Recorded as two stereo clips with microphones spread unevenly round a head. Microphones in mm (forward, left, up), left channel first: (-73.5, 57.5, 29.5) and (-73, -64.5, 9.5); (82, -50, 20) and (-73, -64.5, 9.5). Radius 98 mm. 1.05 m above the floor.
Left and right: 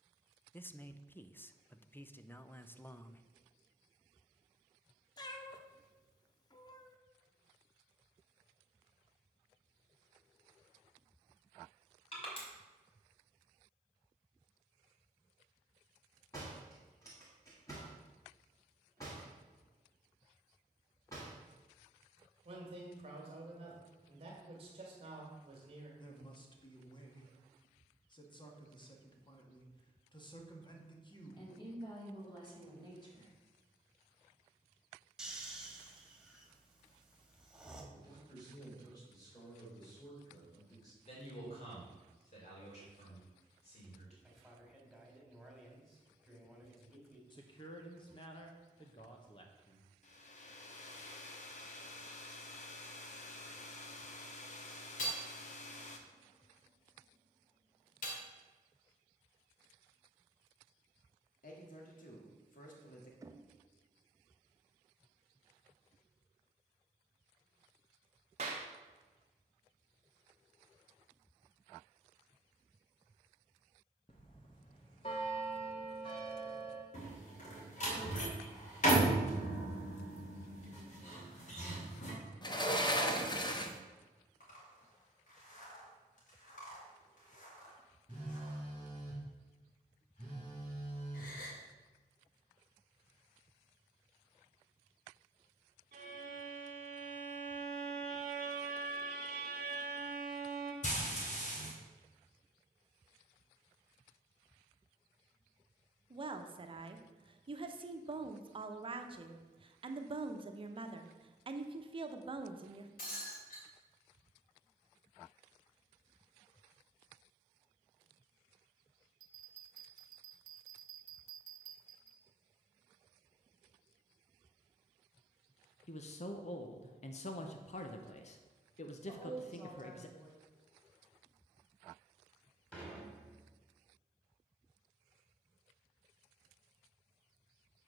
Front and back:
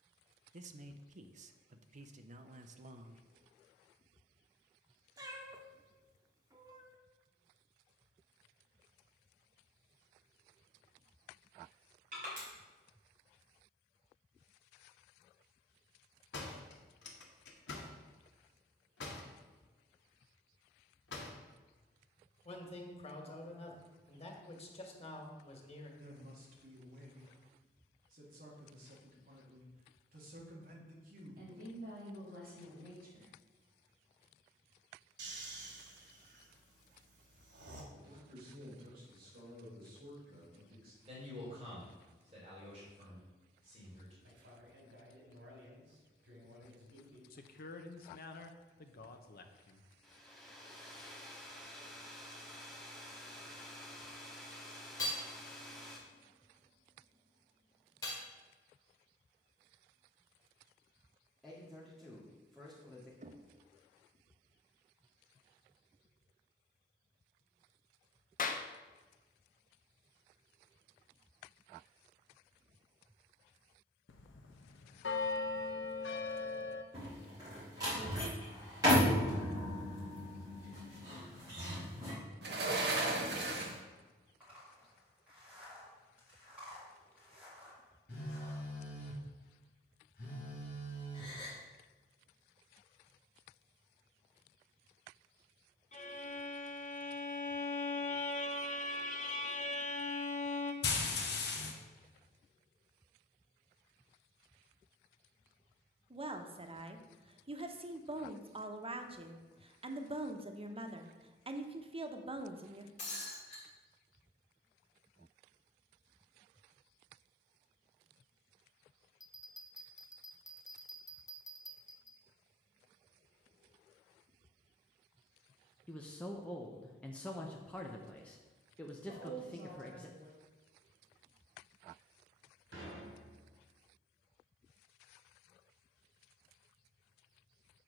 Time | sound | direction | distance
0.5 | a man speaking | 170° left | 0.6 m
5.2 | a cat meowing | 115° left | 0.7 m
12.1 | crushing | 130° left | 3 m
16.3 | a door slam | 15° left | 1.5 m
22.4 | a man speaking | 45° right | 1.8 m
26.0 | a man speaking | 145° left | 2.0 m
31.4 | a woman speaking | 140° left | 4 m
35.2 | snoring | straight behind | 1.7 m
37.9 | a man speaking | 145° left | 3.5 m
41.0 | a man speaking | 120° left | 3 m
44.2 | a man speaking | straight behind | 3 m
47.3 | a man speaking | 30° left | 0.8 m
50.0 | a hair dryer | 90° left | 0.8 m
55.0 | hammering | 80° left | 1.5 m
61.4 | a man speaking | 95° left | 1.9 m
63.2 | knocking | 145° right | 0.8 m
68.4 | a clap | 30° right | 0.9 m
74.1 | a bell | 25° left | 0.6 m
76.9 | a door slam | 115° left | 3 m
82.4 | a sliding door | 145° left | 1.0 m
84.4 | a zipper | 105° left | 3 m
88.1 | a phone buzzing | 40° left | 1.6 m
91.1 | a gasp | 75° left | 1.3 m
95.9 | a violin | 35° right | 1.5 m
100.8 | frying | 40° left | 1.2 m
106.1 | a woman speaking | 125° right | 1.0 m
113.0 | breaking glass | 65° left | 2.5 m
119.2 | a bell | 60° right | 0.9 m
125.9 | a man speaking | 90° left | 0.7 m
129.1 | a woman speaking | 140° left | 3 m
132.7 | dishes clattering | 170° left | 4 m